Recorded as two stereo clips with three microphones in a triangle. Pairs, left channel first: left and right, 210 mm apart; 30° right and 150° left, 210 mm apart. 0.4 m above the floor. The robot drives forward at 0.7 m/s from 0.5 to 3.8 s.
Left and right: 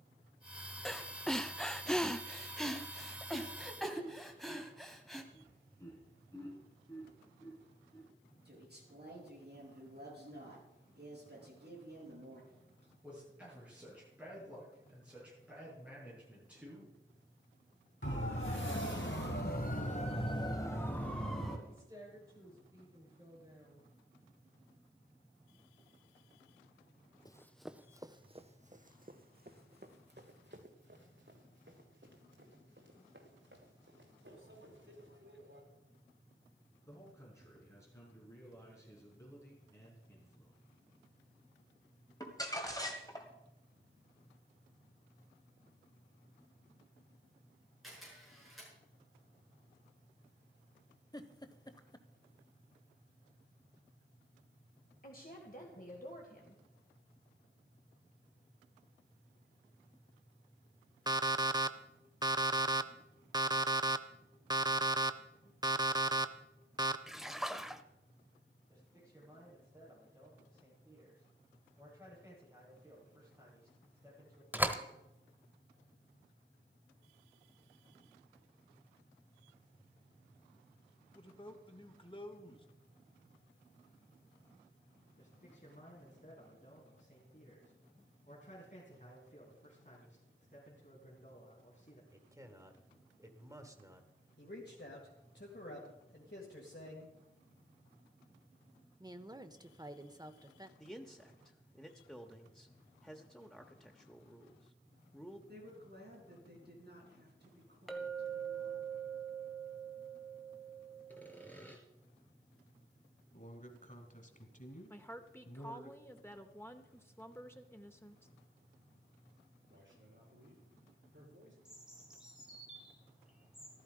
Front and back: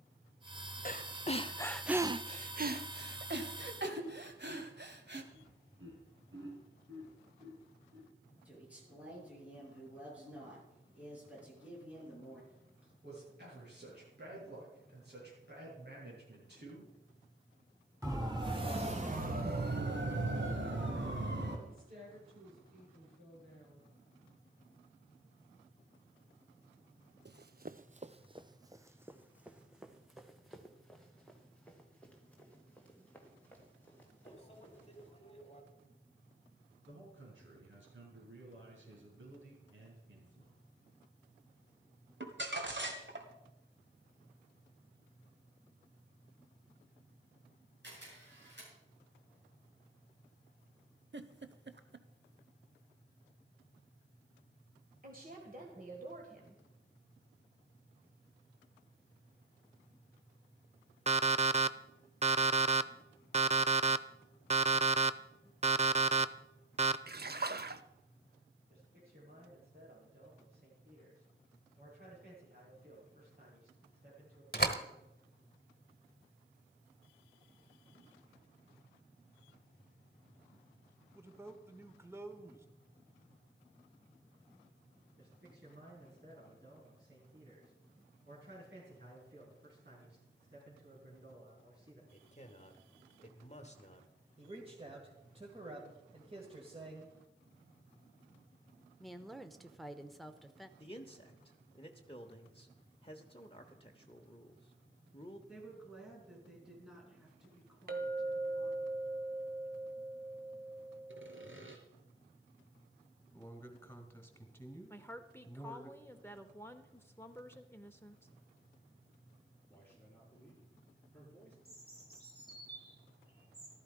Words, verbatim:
To explain to him who loves not is but to give him the more. Was ever such bad luck and such bad management too? He staggered to his feet and fell down. The whole country has come to realize his ability and influence. And she evidently adored him. Just fix your mind instead on the dome of Saint Peter's. Or try to fancy how you'll feel the first time you step into it. What about the new clothes? Just fix your mind instead on the dome of Saint Peter's. Or try to fancy how you'll feel the first time you step into a gondola or see them. It cannot. It must not. He reached out, took her up, and kissed her, saying, Man learns to fight in self-defense. The insect, in its buildings, has its own architectural rules. Ruled. They were glad that they did not have to be quiet anymore. The longer the contest continued, my heart beat calmly as that of one who slumbers in innocence. Why should I not believe it? Her voice.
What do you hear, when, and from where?
0.8 s breathing: straight ahead, 0.8 m; by 5.2 s straight behind, 1.4 m
5.3 s laughter: 165° left, 3.5 m
8.4 s a man speaking: 125° right, 7 m
13.0 s a man speaking: 175° right, 7.5 m
18.0 s a siren: 75° left, 2.5 m; by 21.6 s straight behind, 2.5 m
21.7 s a woman speaking: 165° right, 9 m
27.2 s running footsteps: 155° left, 0.6 m; by 35.1 s 110° right, 4 m
34.2 s a microwave: 90° right, 2.5 m
36.9 s a man speaking: 165° left, 5.5 m
42.2 s crumpling: 160° left, 1.9 m
47.8 s a camera shutter: straight behind, 6 m
51.1 s a giggle: 155° left, 0.7 m
55.0 s a woman speaking: 120° left, 2 m
61.1 s an alarm clock: 155° right, 0.5 m
67.1 s a splash: straight behind, 0.6 m
68.7 s a man speaking: 165° right, 10 m
74.5 s a door slam: 10° right, 1.2 m
81.1 s a man speaking: 90° left, 1.2 m
85.2 s a man speaking: 140° left, 4 m
92.1 s a man speaking: 30° right, 1.4 m
94.4 s a man speaking: 95° left, 1.9 m
99.0 s a woman speaking: 120° right, 0.9 m
100.8 s a man speaking: 5° left, 0.9 m
105.5 s a woman speaking: 125° right, 5.5 m
107.9 s a clink: straight behind, 1.5 m
111.1 s sawing: 170° left, 2 m
113.3 s a man speaking: 45° left, 2.0 m
114.9 s a woman speaking: 30° left, 0.8 m
119.7 s a man speaking: 110° right, 8.5 m
121.7 s a bird: 175° right, 3 m